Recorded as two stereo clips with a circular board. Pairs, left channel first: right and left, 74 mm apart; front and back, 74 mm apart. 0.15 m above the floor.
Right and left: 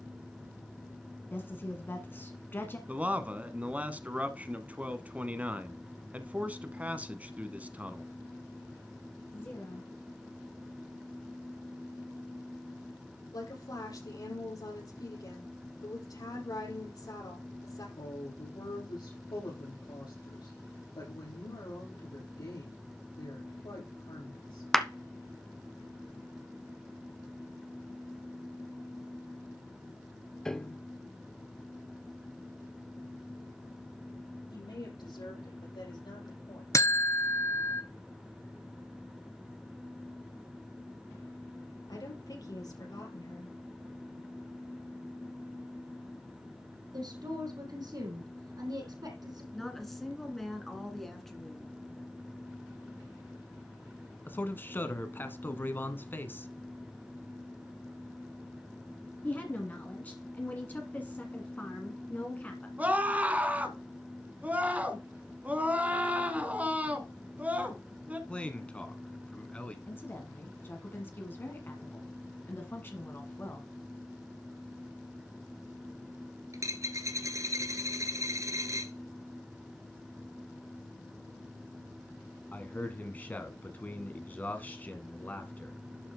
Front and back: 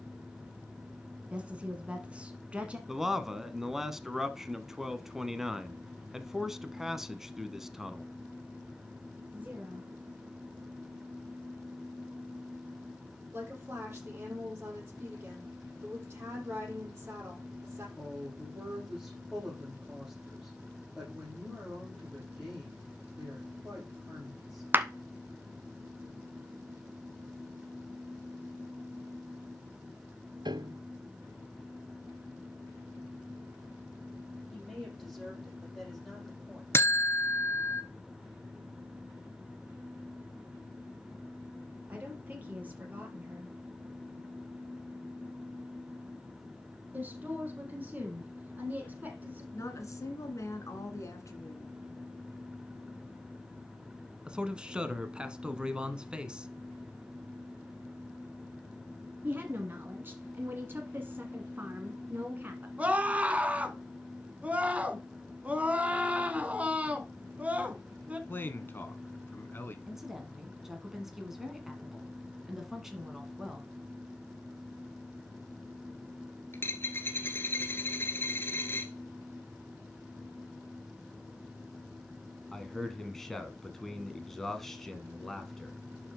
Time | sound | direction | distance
1.3 | a woman speaking | 120° right | 1.3 m
2.9 | a man speaking | 105° left | 1.0 m
9.3 | a woman speaking | 130° right | 1.6 m
13.3 | a woman speaking | 120° right | 5.5 m
18.0 | a woman speaking | 95° right | 5.5 m
24.7 | a clap | 170° right | 1.0 m
30.4 | a piano | 170° right | 0.5 m
34.5 | a woman speaking | 90° right | 6 m
36.7 | a buzzer | 50° right | 1.1 m
41.9 | a woman speaking | 115° right | 4 m
46.9 | a woman speaking | 110° left | 4.5 m
49.5 | a woman speaking | 5° right | 2 m
54.3 | a man speaking | 115° right | 1.3 m
59.2 | a woman speaking | 145° right | 1.3 m
62.8 | a scream | 135° left | 1.5 m
68.3 | a man speaking | 30° right | 1.4 m
69.9 | a woman speaking | 100° right | 1.6 m
76.5 | a dropped coin | 55° left | 1.2 m
82.5 | a man speaking | 80° right | 1.5 m